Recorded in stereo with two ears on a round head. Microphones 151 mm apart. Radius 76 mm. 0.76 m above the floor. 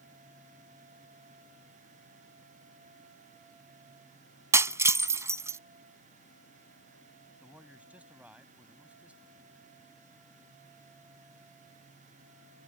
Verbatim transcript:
The Warriors just arrived for the most distant.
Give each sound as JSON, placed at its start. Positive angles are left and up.
{"t": 4.5, "sound": "breaking glass", "side_deg": -15}
{"t": 7.4, "sound": "a man speaking", "side_deg": -10}